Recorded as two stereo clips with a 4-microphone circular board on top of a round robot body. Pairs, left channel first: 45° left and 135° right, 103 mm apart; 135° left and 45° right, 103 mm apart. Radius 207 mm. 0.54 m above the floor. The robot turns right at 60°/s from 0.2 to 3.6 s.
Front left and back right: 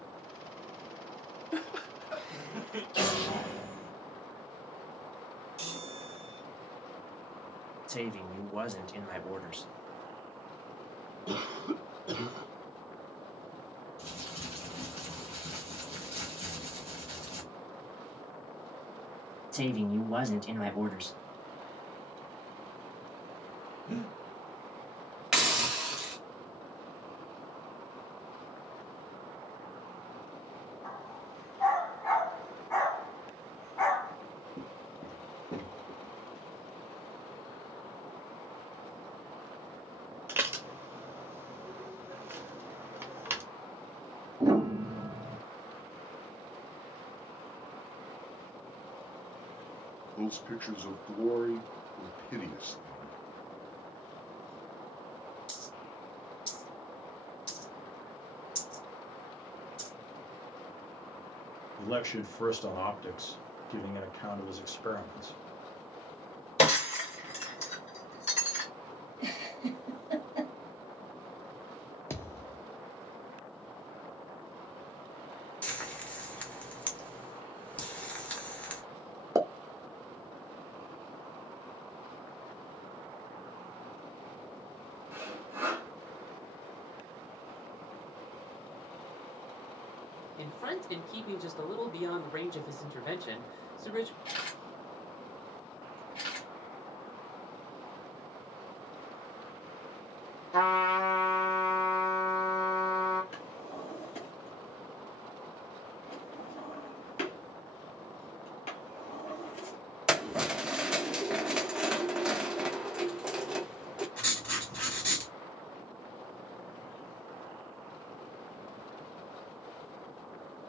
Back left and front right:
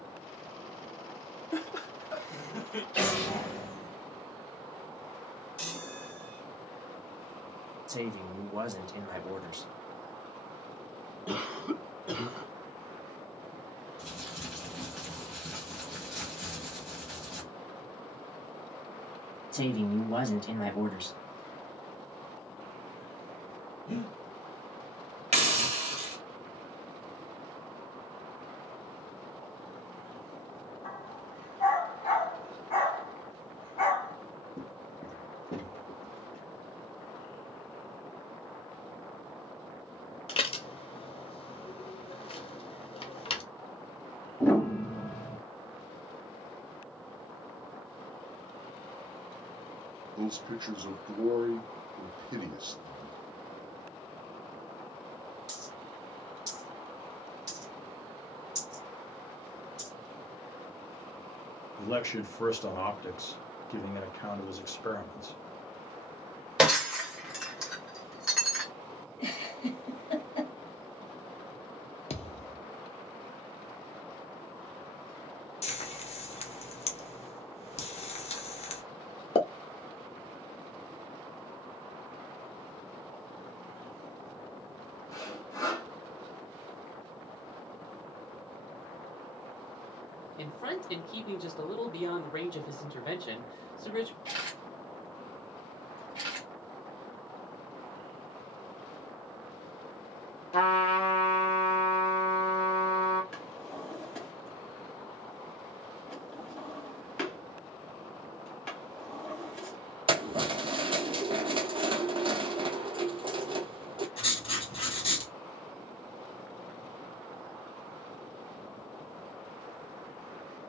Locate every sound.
1.5 s laughter: 100° left, 1.0 m; by 2.8 s straight behind, 1.0 m
2.9 s an explosion: 60° left, 1.5 m; by 3.9 s 100° left, 1.5 m
5.6 s a chime: 150° right, 1.0 m
7.9 s a man speaking: 30° right, 0.9 m
11.3 s a cough: 120° right, 1.3 m
14.0 s crumpling: 45° left, 0.5 m
19.5 s a man speaking: 125° left, 1.3 m
23.9 s breathing: 115° left, 1.2 m
25.3 s a hiss: 50° right, 0.9 m
30.8 s a dog barking: 110° left, 1.2 m
34.6 s footsteps: 10° left, 0.6 m; by 36.5 s 125° left, 0.9 m
40.3 s dishes clattering: 155° left, 0.7 m
44.4 s a piano: 170° right, 1.2 m
50.2 s a man speaking: 25° right, 0.9 m
55.5 s a dropped coin: 10° left, 0.8 m
61.8 s a man speaking: 85° left, 0.8 m
66.6 s breaking glass: 40° left, 1.3 m
69.2 s a giggle: 170° left, 0.7 m
72.1 s a thud: 115° left, 0.5 m
75.6 s frying: 120° left, 0.7 m
79.3 s a pop: 165° left, 0.6 m
85.1 s sawing: 165° left, 1.0 m
90.4 s a man speaking: 95° left, 1.3 m
94.2 s a camera shutter: 5° left, 0.8 m
100.5 s a trumpet: 100° left, 0.8 m
103.3 s a drawer: 50° left, 0.9 m
110.1 s keys jangling: 55° right, 0.6 m
114.2 s writing: 115° left, 1.2 m